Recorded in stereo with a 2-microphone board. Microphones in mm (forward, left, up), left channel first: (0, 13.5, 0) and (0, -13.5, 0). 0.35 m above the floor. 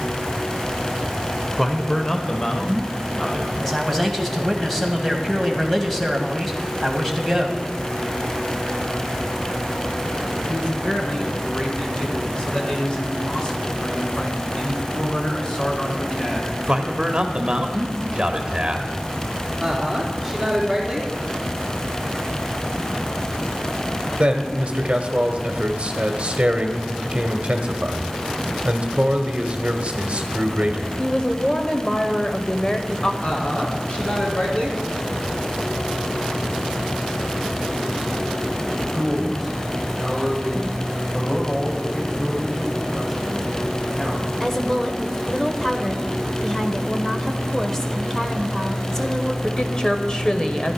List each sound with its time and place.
1.6 s a man speaking: 10° left (ahead or behind), 1.0 m; by 3.5 s 15° left (ahead or behind), 2.5 m
3.6 s a man speaking: 5° left (ahead or behind), 2.0 m
10.5 s a man speaking: 30° left (ahead or behind), 3 m
16.7 s a man speaking: 35° right (ahead or behind), 1.3 m
19.6 s a woman speaking: centre (ahead or behind), 4.5 m
24.2 s a man speaking: 45° right (ahead or behind), 1.3 m
31.0 s a woman speaking: 30° left (ahead or behind), 1.0 m
33.2 s a woman speaking: 50° left (ahead or behind), 3.5 m
38.8 s a man speaking: 5° left (ahead or behind), 7.5 m
44.4 s a woman speaking: 15° left (ahead or behind), 1.1 m
49.4 s a woman speaking: 30° left (ahead or behind), 1.3 m